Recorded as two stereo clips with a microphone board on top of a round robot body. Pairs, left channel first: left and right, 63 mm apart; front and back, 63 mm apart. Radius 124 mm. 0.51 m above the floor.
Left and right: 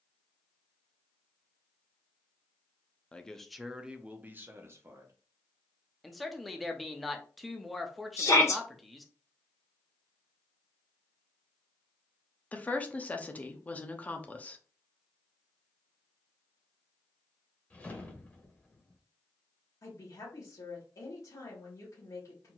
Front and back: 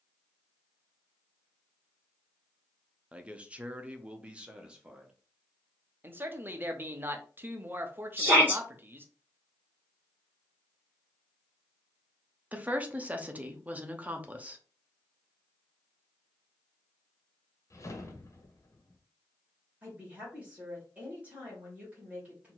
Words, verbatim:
I guess charity will be satisfied. And certainly there being not two more fortunate Shit! Socrates. The first necessity was an accomplice. I'd be happy, sir, at any time when you can make it convenient.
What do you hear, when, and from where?
3.1 s a man speaking: 140° left, 0.8 m; by 5.1 s 110° right, 1.2 m
6.0 s a man speaking: straight behind, 0.9 m
8.2 s a shout: 125° left, 2.5 m
12.5 s a woman speaking: 135° left, 1.0 m
17.7 s a whoosh: 25° left, 1.3 m
19.8 s a woman speaking: 115° left, 2.5 m